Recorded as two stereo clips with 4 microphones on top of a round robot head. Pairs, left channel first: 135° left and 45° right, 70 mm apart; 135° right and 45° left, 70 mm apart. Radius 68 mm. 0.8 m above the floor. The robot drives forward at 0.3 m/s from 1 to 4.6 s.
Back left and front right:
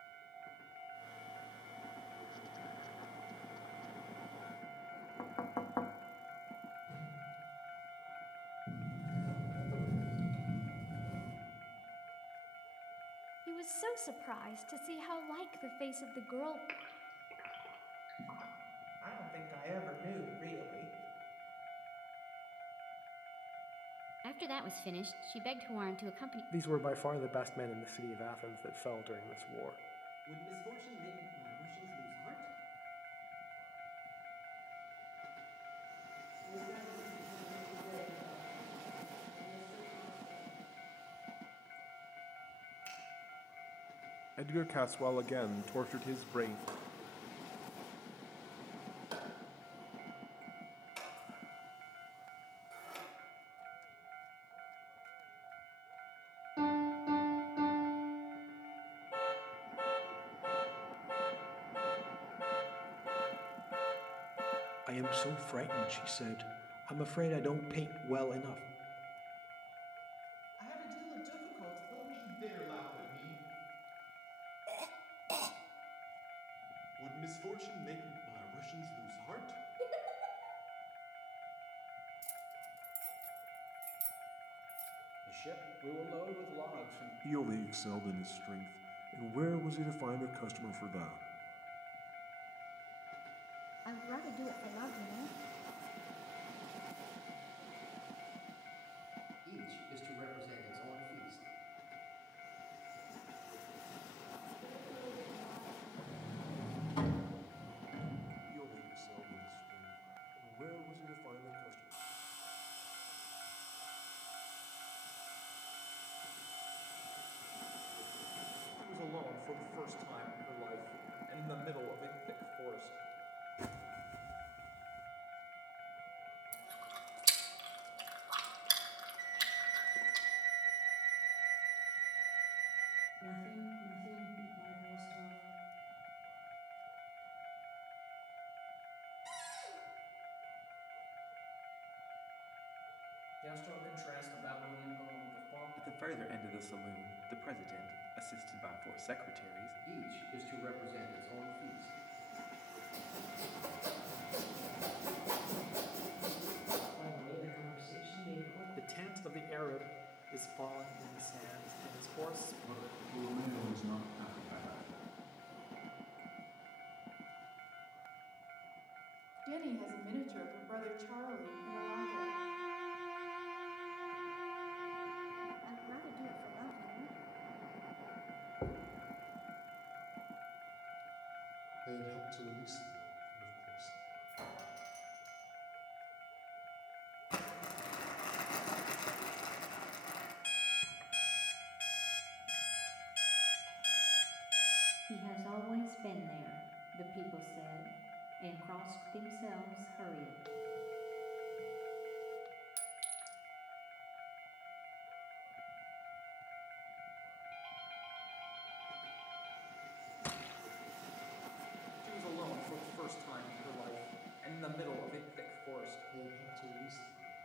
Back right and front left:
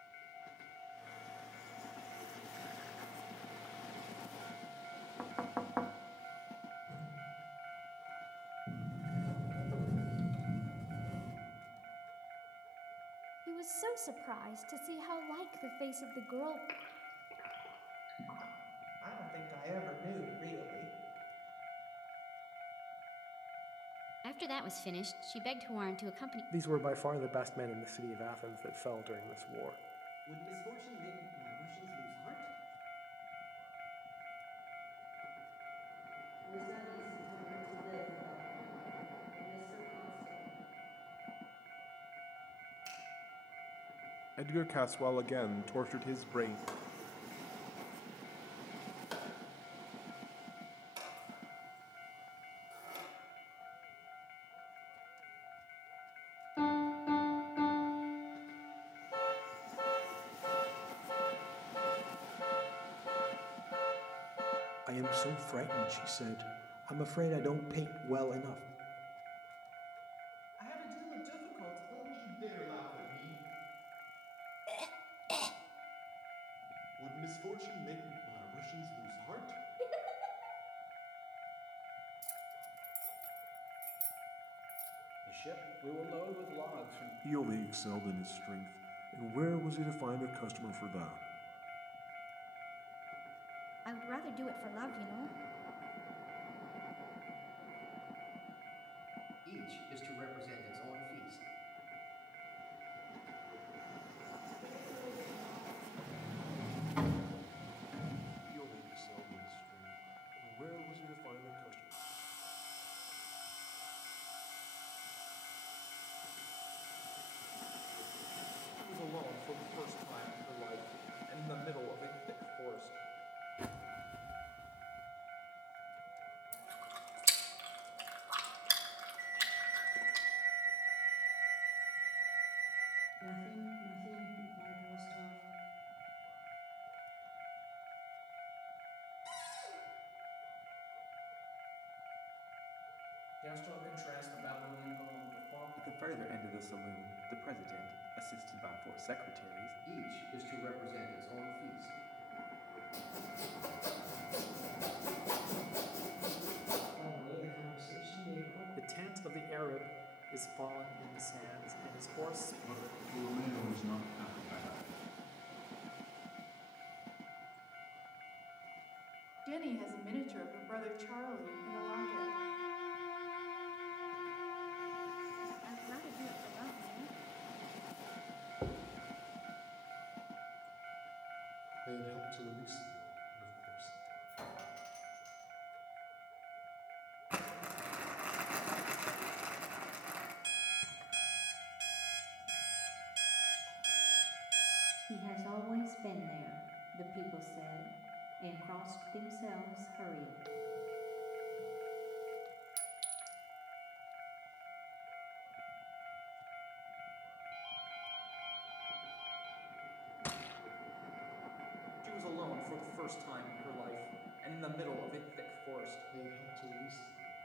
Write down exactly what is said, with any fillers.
He was so surprised to see how like the face of the girl. I don't think I ever knew, really. After that was finished, she begged Huarn to accompany... These were by far the best men in the city of Athens that fell during this war. Would misfortune make Russians lose heart? Edgar Caswell again tortured his brain. I am so frightened, she said. I'm afraid I don't paint well enough. I have a deal of difficulty. Don't you dare laugh at me. Would misfortune make my Russians lose heart? The ship we will load with logs from... He only excelled in his strength, and where was he to find a customer for that? I would rather do it for love, you know. Each is to represent its own feast. He only excelled in his strength. Where was he to find a customer? She was alone for the first time in her life, and in the middle of a thick forest. Nothing, nothing, my most love. Castro contrasts the Babylonian poem with Paul. At the further end of the saloon, the president, assisted by four secretaries, each is to represent its own feast. The tent of the Arab is fallen in the sands, and his horse... But Romeo is not that bad. Jenny has a miniature of her brother Charlie in a locket. I'd rather do it for love, man. They had helped to release the girl, and of course they did. He has always been there, the people said, and crossed themselves hurried. She was alone for the first time in her life, and in the middle of a thick forest. They had to release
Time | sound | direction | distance
5.2 | knocking | 120° left | 0.6 m
6.9 | a whoosh | 90° left | 7 m
8.7 | a sliding door | 130° left | 3.5 m
13.5 | a woman speaking | 60° left | 0.7 m
16.7 | a gasp | 115° right | 3 m
19.0 | a woman speaking | 15° left | 4 m
24.2 | a woman speaking | 50° right | 0.6 m
26.5 | a man speaking | 85° left | 0.6 m
30.3 | a man speaking | 90° right | 2.5 m
36.5 | a woman speaking | 105° left | 4 m
42.9 | a finger snap | 75° left | 6 m
44.4 | a man speaking | straight behind | 0.5 m
46.7 | chopping | 45° right | 4.5 m
51.0 | scissors | 55° left | 5 m
56.6 | a piano | 70° right | 6.5 m
59.1 | an alarm | 165° right | 3 m
64.9 | a man speaking | 60° left | 0.9 m
70.6 | a woman speaking | 170° left | 4.5 m
71.9 | a man speaking | 60° left | 4 m
74.7 | a cough | 60° right | 0.8 m
77.0 | a man speaking | 40° left | 3 m
79.8 | a giggle | 30° right | 2.5 m
82.2 | keys jangling | 5° left | 1.2 m
85.3 | a man speaking | 10° right | 1.9 m
87.2 | a man speaking | 5° right | 0.8 m
93.8 | a woman speaking | 130° left | 1.1 m
99.5 | a man speaking | 50° right | 5.5 m
104.6 | a woman speaking | 95° left | 9 m
106.0 | a sliding door | 120° left | 1.7 m
108.5 | a man speaking | 60° right | 1.8 m
111.9 | a bell | 175° right | 4.5 m
118.8 | a man speaking | 90° right | 3 m
123.6 | a bird | 15° right | 1.3 m
126.5 | chewing | 10° right | 1.6 m
129.2 | a flute | 10° right | 0.6 m
133.2 | a woman speaking | 150° left | 2.5 m
139.2 | a cupboard door | 130° right | 4.5 m
143.4 | a man speaking | straight behind | 4.5 m
145.8 | a man speaking | 40° left | 1.4 m
149.8 | a man speaking | 100° right | 3.5 m
152.9 | sawing | 90° right | 3.5 m
157.0 | a man speaking | 70° left | 8.5 m
158.8 | a man speaking | 75° left | 1.4 m
162.6 | a man speaking | 60° right | 6.5 m
169.5 | a woman speaking | 40° right | 2.5 m
171.4 | a violin | 125° right | 1.0 m
175.7 | a woman speaking | 50° right | 1.8 m
178.6 | a thud | 100° left | 0.8 m
181.8 | a man speaking | 165° left | 3 m
184.3 | a clink | 60° right | 5.5 m
187.3 | crumpling | 110° left | 1.6 m
190.4 | an alarm clock | 65° left | 1.4 m
195.1 | a woman speaking | 15° left | 1.4 m
200.4 | a phone ringing | 35° left | 1.2 m
202.8 | a clink | 15° left | 0.8 m
207.5 | a ringtone | 35° left | 8 m
210.2 | a gunshot | straight behind | 0.6 m
212.0 | a man speaking | 90° left | 2.5 m
216.1 | a man speaking | 65° right | 9.5 m